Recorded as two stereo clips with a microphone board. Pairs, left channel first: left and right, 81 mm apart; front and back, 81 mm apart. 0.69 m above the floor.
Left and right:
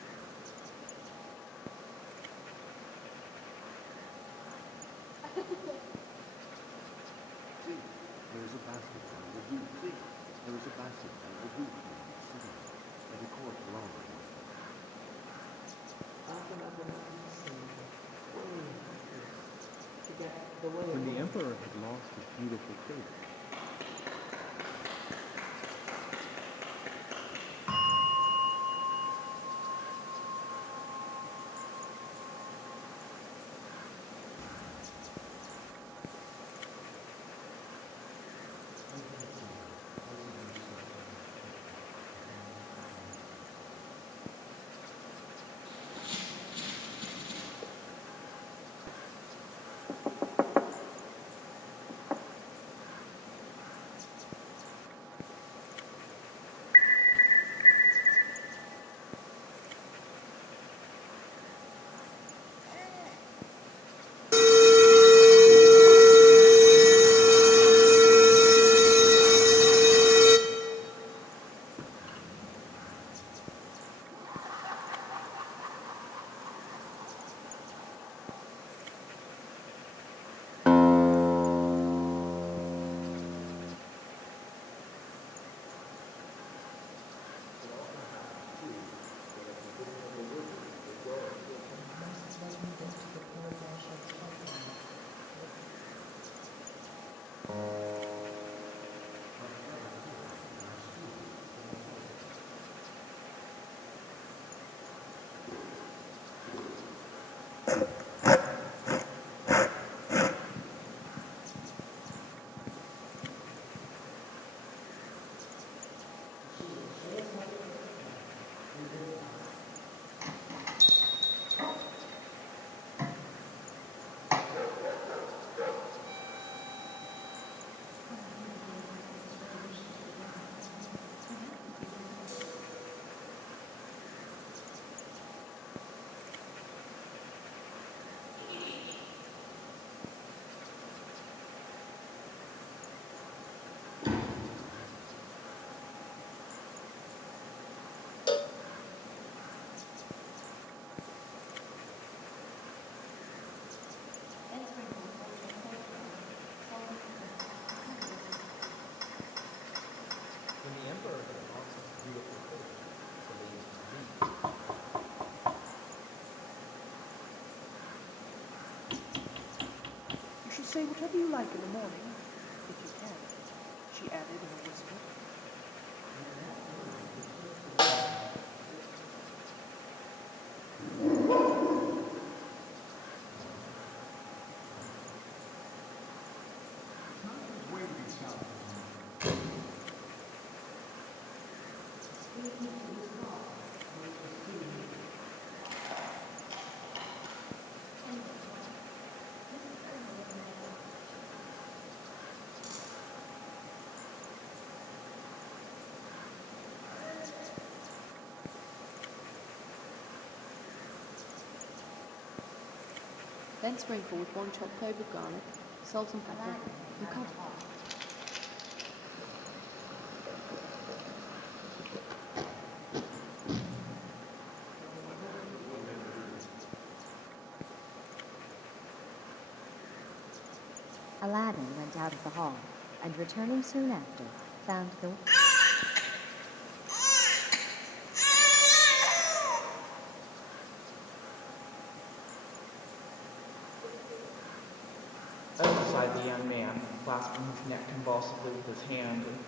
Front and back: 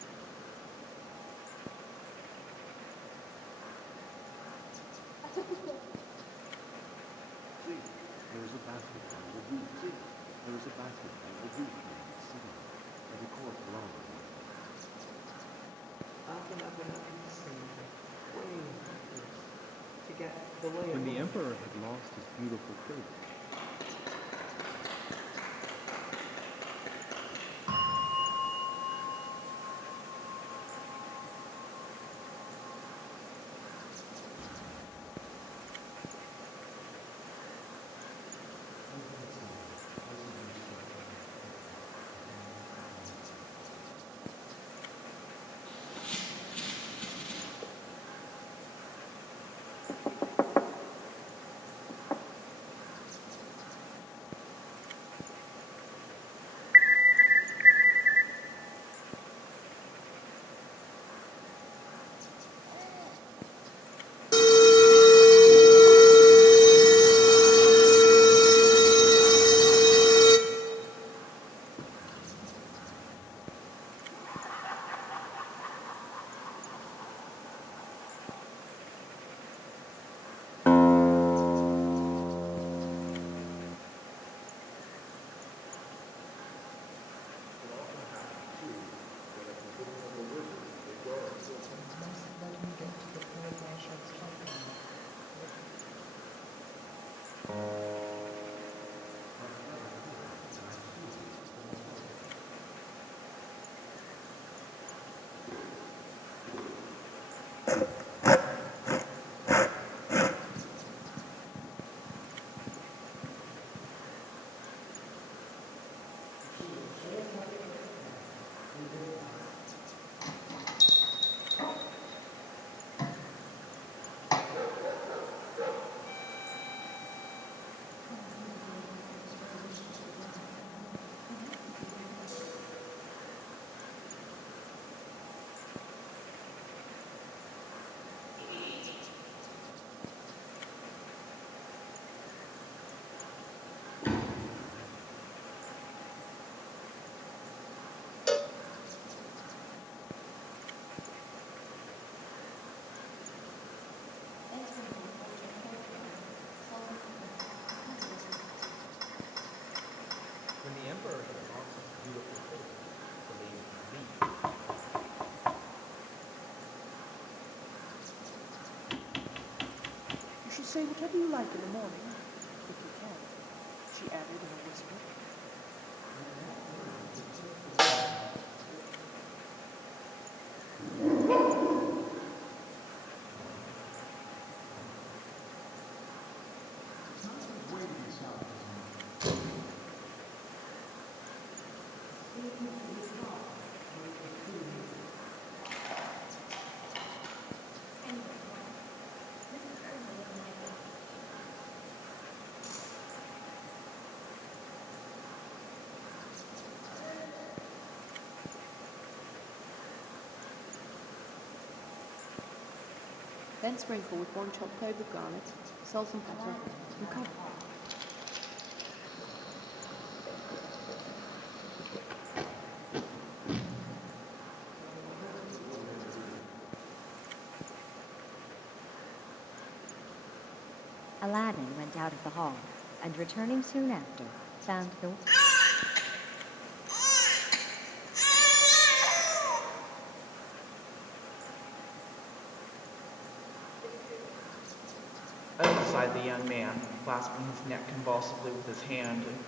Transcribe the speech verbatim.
अच्छा कुछ See, there was a basket under the booth. See, there was a basket under the booth man sitting at a court lawn. Up and up and up he ascended, way up there, to get the way When the emperor had lost his beautiful face, It often happens, too, that at the bidding of the wizard, they go and pull... You must let him get to the Paradoshal Topland. Wait. But the other coin that I screwed falls over. Yeshua, show us how the perfect life we live lives. Come again again after this revolution to the Desert Farm. I'd like to see the other one. Then sprinkle whole chocolate powder, salt and pepper, and bacon. When the emperor had lost his beautiful face, the lady could leave. You shall say whatever you like in the morning, if you can, she added in a whisper. And that word would serve the It's not a good way to be shouting, General. The spoon could respond, but it was too late. Anyway, Tom, Missus Irma wouldn't like it, she protested. Then sprinkle with one chopped clove of garlic, salt and pepper, and cover. No, I hope the woodmanager... Aladdin went out of the hall, and returning soon after, found the... Oh, sighed the young man, clasping his neck convulsively with his hand and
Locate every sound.
5.2 s laughter: 10° left, 1.3 m
7.6 s a man speaking: 125° right, 1.5 m
9.8 s a man speaking: 145° right, 1.4 m
16.3 s a woman speaking: 85° right, 2 m
20.9 s a man speaking: 90° left, 0.6 m
23.2 s a clap: 35° right, 8.5 m
27.7 s a bell: 155° right, 5 m
34.4 s an explosion: 115° left, 0.7 m
38.9 s a man speaking: 25° right, 4 m
45.6 s a bird: 75° right, 6 m
47.6 s footsteps: 100° left, 1.4 m
49.9 s knocking: 35° right, 0.8 m
56.7 s an alarm: 110° left, 0.6 m
62.6 s a squeak: 170° right, 1.2 m
64.3 s an alarm: 30° right, 1.1 m
71.8 s a drawer: 25° right, 1.8 m
74.1 s laughter: 60° right, 1.8 m
80.7 s a guitar: 30° right, 0.6 m
87.6 s a man speaking: 105° left, 2.5 m
91.7 s a woman speaking: 90° right, 3.5 m
94.5 s dishes clattering: 70° left, 9 m
97.5 s a guitar: 120° right, 1.2 m
99.4 s a man speaking: 125° right, 7.5 m
105.5 s tapping: 105° left, 5.5 m
107.7 s sawing: 45° left, 0.7 m
110.5 s tapping: 100° left, 2.5 m
116.4 s a man speaking: 55° left, 9.5 m
120.2 s a bell: 35° right, 1.5 m
124.5 s a dog barking: 145° right, 3 m
126.0 s a violin: 60° right, 1.7 m
128.1 s a woman speaking: 20° left, 7 m
132.3 s a chime: 40° right, 6 m
138.4 s a giggle: 130° left, 4.5 m
144.0 s a door slam: 65° right, 6 m
148.3 s a cowbell: 80° left, 0.5 m
154.5 s a woman speaking: 25° left, 5.5 m
157.4 s a rattle: 135° right, 1.6 m
160.6 s a man speaking: 110° left, 3 m
164.2 s knocking: 90° right, 0.6 m
170.4 s a woman speaking: 140° left, 1.3 m
176.1 s a man speaking: 30° right, 7.5 m
177.8 s a snare drum: 90° left, 1.4 m
180.8 s a dog barking: 105° left, 7 m
183.3 s a crack: 105° left, 9.5 m
187.1 s a man speaking: 20° left, 5 m
189.2 s a camera shutter: 155° right, 1.5 m
192.1 s a man speaking: 60° right, 9.5 m
195.6 s crushing: 75° right, 6 m
198.0 s a woman speaking: 75° right, 3 m
202.6 s a dropped coin: 50° right, 3.5 m
206.8 s a squeak: 20° left, 8 m
213.6 s a woman speaking: 130° right, 1.1 m
216.3 s a woman speaking: 10° right, 5 m
217.6 s crumpling: 175° right, 2.5 m
219.0 s boiling: 30° right, 1.9 m
222.1 s tape being pulled: 110° right, 2 m
224.8 s a man speaking: 175° right, 9 m
231.2 s a woman speaking: 70° right, 0.6 m
235.3 s a baby crying: 40° left, 2 m
243.8 s a door slam: 100° right, 1.4 m
245.6 s a woman speaking: 95° left, 2.5 m